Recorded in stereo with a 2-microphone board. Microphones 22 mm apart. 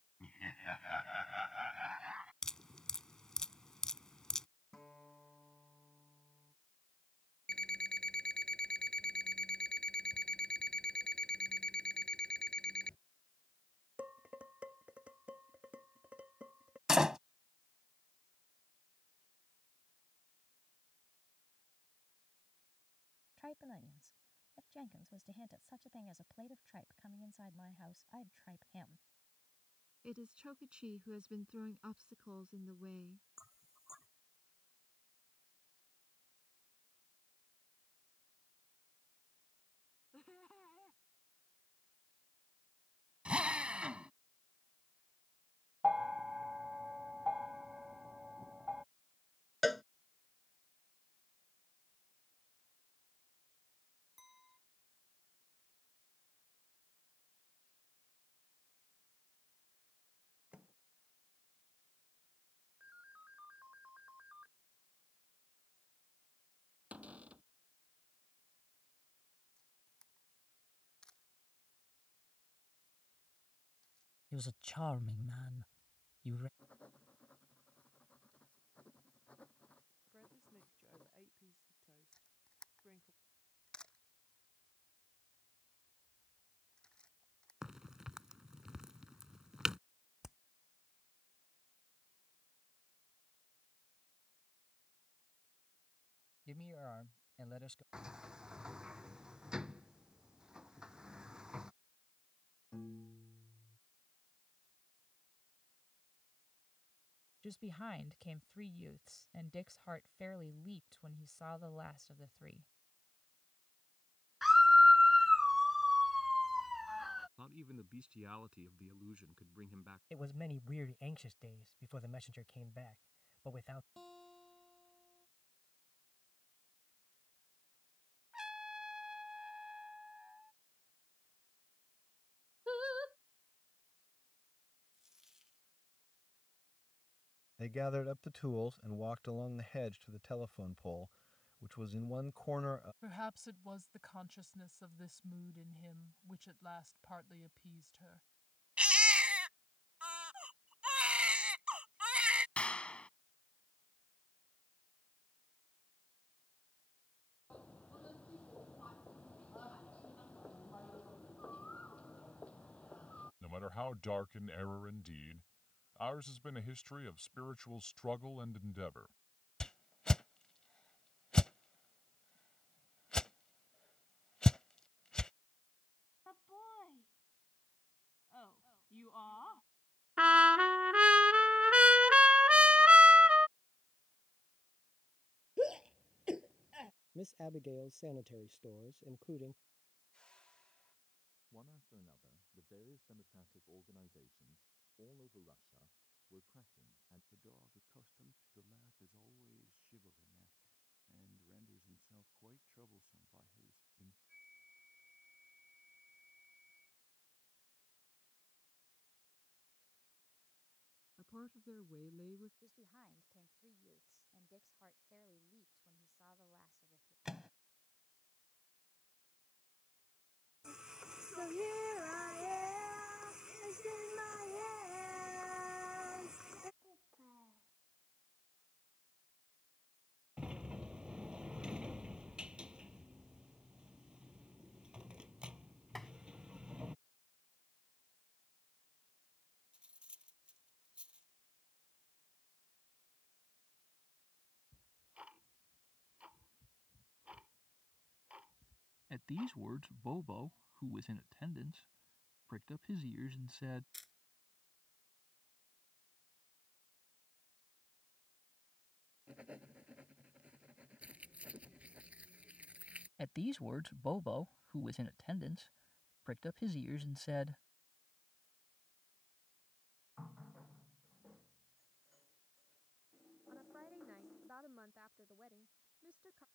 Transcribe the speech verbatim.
Tripe and onions. If Jenkins was to hint at such a thing as a plate of tripe coming inside my house, I'd tripe him. It is Chokichi who has been throwing obstacles in the way. He was a charming man. You re- Spread this mixture over eight pieces of toast. Sprinkle. Give me your arm and let us go. Just behind came three youths, and Dick's heart fairly leaped when he saw the last of the three. Not even the bestiality of the illusion could bring him back. It was many weary, anxious days before the messenger came back, but without... They gathered up the tools and walked along the hedge to the telephone pole, which was in one corner of... Perhaps it was the consciousness of this mood in him which at last partly appeased her. No matter how dark in error indeed, ours has been a history of spiritual struggle and endeavor. The boy! Oh, you are? Miss Abigail's sanitary stores, including one after another, the various democratic organizations all over Russia were crashing, and the dog, accustomed to the lap, is always shivering after, and renders himself quite troublesome by his in A part of their way lay with... Just behind came three youths, and Dick's heart fairly leaped when he saw the last of the three. So here I am, it's in my hands. At these words, Bobo, who was in attendance, pricked up his ears and said, At these words, Bobo, who was in attendance, pricked up his ears and said, On a Friday night, about a month after the wedding, Mister Car-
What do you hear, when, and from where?
0.2 s laughter: 55° left (ahead or behind); by 2.3 s 50° right (ahead or behind)
2.4 s dripping: 30° left (ahead or behind)
4.7 s a guitar: 20° left (ahead or behind)
7.5 s an alarm clock: 35° left (ahead or behind)
14.0 s dishes clattering: 65° right (ahead or behind)
16.9 s a door slam: 30° right (ahead or behind)
23.4 s a woman speaking: 5° right (ahead or behind)
30.0 s a woman speaking: 50° right (ahead or behind)
33.4 s knocking: 25° right (ahead or behind)
40.1 s laughter: 35° left (ahead or behind)
43.2 s a drill: 55° right (ahead or behind)
45.8 s a bell: 30° right (ahead or behind)
49.6 s a cowbell: 5° left (ahead or behind)
54.2 s a clink: 5° right (ahead or behind)
60.5 s a microwave: 65° right (ahead or behind)
62.8 s a ringtone: 85° right
66.9 s a cupboard door: 80° right
69.6 s a camera shutter: 30° left (ahead or behind)
74.3 s a woman speaking: 35° left (ahead or behind)
76.6 s writing: 75° left (ahead or behind)
80.1 s a woman speaking: 20° right (ahead or behind)
82.1 s a camera shutter: 35° left (ahead or behind)
87.6 s a crack: 25° right (ahead or behind)
90.2 s hammering: 20° right (ahead or behind)
96.5 s a man speaking: 30° left (ahead or behind)
97.9 s a sliding door: 35° right (ahead or behind)
102.7 s a piano: 45° left (ahead or behind)
107.4 s a woman speaking: 10° left (ahead or behind)
114.4 s a scream: 5° right (ahead or behind)
117.4 s a man speaking: 50° right (ahead or behind)
120.1 s a man speaking: 20° left (ahead or behind)
124.0 s a guitar: 5° left (ahead or behind)
128.3 s a trumpet: 30° right (ahead or behind)
132.7 s singing: 55° right (ahead or behind)
134.9 s a dropped coin: 20° right (ahead or behind)
137.6 s a man speaking: 15° left (ahead or behind)
143.0 s a woman speaking: 10° right (ahead or behind)
148.8 s a baby crying: 60° right (ahead or behind)
152.6 s a clap: 55° left (ahead or behind)
157.5 s a bird: 70° left (ahead or behind)
163.4 s a man speaking: 30° left (ahead or behind)
169.6 s a whoosh: 30° left (ahead or behind)
176.3 s laughter: 60° left (ahead or behind)
180.2 s a trumpet: 65° right (ahead or behind)
185.6 s a shout: 40° right (ahead or behind)
187.2 s a man speaking: 20° right (ahead or behind)
190.1 s a whoosh: 40° left (ahead or behind)
191.5 s a man speaking: centre (ahead or behind)
197.3 s a man speaking: 65° right (ahead or behind)
204.3 s a flute: 15° right (ahead or behind)
211.2 s a woman speaking: 5° left (ahead or behind)
212.6 s a woman speaking: 5° right (ahead or behind)
217.2 s a microwave: 25° right (ahead or behind)
220.6 s singing: 25° right (ahead or behind)
226.8 s a child speaking: 70° right (ahead or behind)
230.4 s a sliding door: 45° right (ahead or behind)
235.9 s tapping: 10° left (ahead or behind)
239.7 s cutlery clinking: 55° right (ahead or behind)
244.7 s ticking: 55° right (ahead or behind)
249.1 s a man speaking: 50° right (ahead or behind)
253.9 s a camera shutter: 5° left (ahead or behind)
259.3 s writing: 65° right (ahead or behind)
261.0 s keys jangling: 75° right (ahead or behind)
263.2 s a man speaking: 5° left (ahead or behind)
270.2 s a running tap: centre (ahead or behind)
273.5 s a woman speaking: 65° right (ahead or behind)